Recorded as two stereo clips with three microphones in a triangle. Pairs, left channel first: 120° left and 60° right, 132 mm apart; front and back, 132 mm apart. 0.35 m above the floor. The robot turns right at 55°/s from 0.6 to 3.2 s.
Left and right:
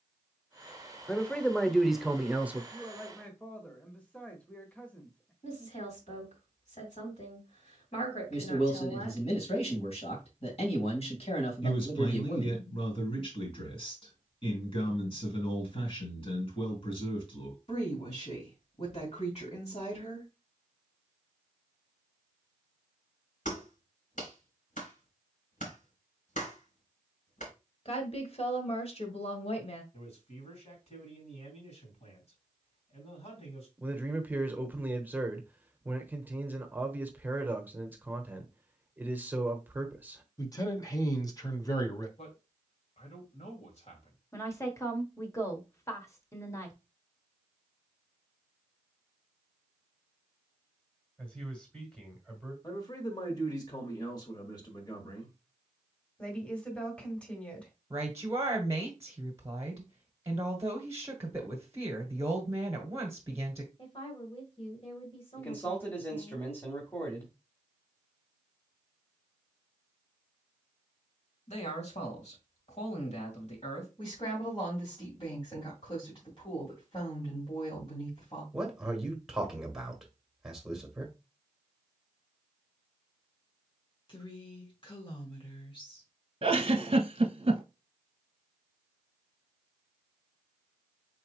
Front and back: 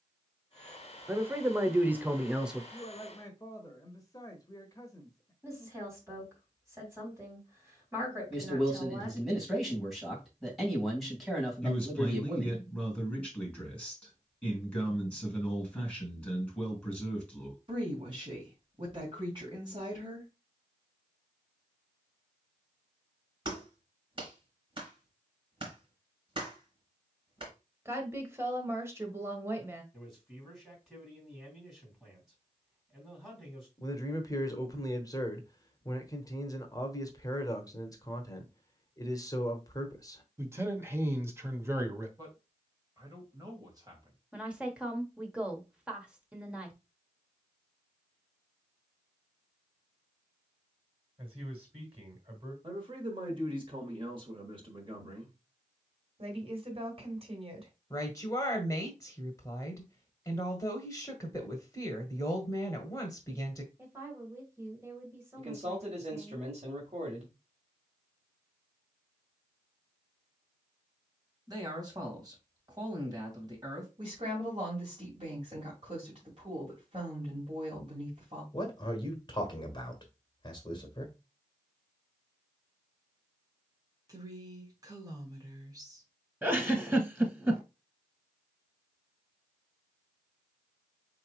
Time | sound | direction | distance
1.1 | a man speaking | 170° left | 0.8 m
2.7 | a man speaking | 20° left | 1.1 m
5.4 | a woman speaking | 115° left | 3 m
8.3 | a man speaking | 90° left | 2.5 m
11.6 | a man speaking | 85° left | 2.5 m
17.7 | a woman speaking | 135° left | 2 m
23.4 | a clap | 130° left | 3 m
27.9 | a woman speaking | 115° left | 1.3 m
29.9 | a man speaking | 95° left | 3 m
33.8 | a man speaking | 5° right | 0.9 m
40.4 | a man speaking | 135° left | 1.0 m
42.2 | a man speaking | 130° left | 2.5 m
44.3 | a woman speaking | 115° left | 1.1 m
51.2 | a man speaking | 160° right | 1.8 m
52.6 | a man speaking | 165° left | 1.3 m
56.2 | a woman speaking | 160° right | 1.7 m
57.9 | a woman speaking | 35° right | 1.1 m
63.8 | a woman speaking | 115° left | 1.5 m
65.4 | a man speaking | 175° right | 1.4 m
71.5 | a man speaking | 125° left | 2.5 m
74.0 | a woman speaking | 150° left | 1.9 m
78.5 | a man speaking | 25° left | 1.7 m
84.1 | a woman speaking | 135° left | 1.3 m
86.4 | a giggle | 105° right | 0.8 m